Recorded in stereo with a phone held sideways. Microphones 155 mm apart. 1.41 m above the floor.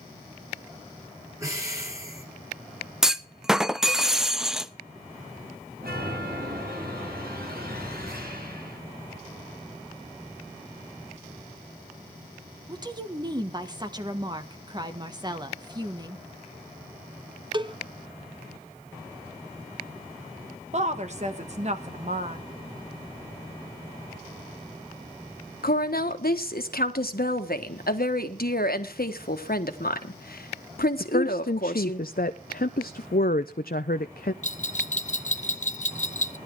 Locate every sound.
1.4 s breathing: 20° right (ahead or behind), 3 m
3.0 s a clunk: 5° right (ahead or behind), 0.5 m
5.8 s a chime: 80° right, 4.5 m
12.7 s a woman speaking: 30° right (ahead or behind), 1.4 m
17.5 s a cowbell: 30° right (ahead or behind), 0.6 m
20.7 s a woman speaking: 45° right (ahead or behind), 1.7 m
25.6 s a woman speaking: 75° left (ahead or behind), 1.3 m
31.0 s a woman speaking: 70° left (ahead or behind), 0.5 m
34.4 s a bell: 50° left (ahead or behind), 0.6 m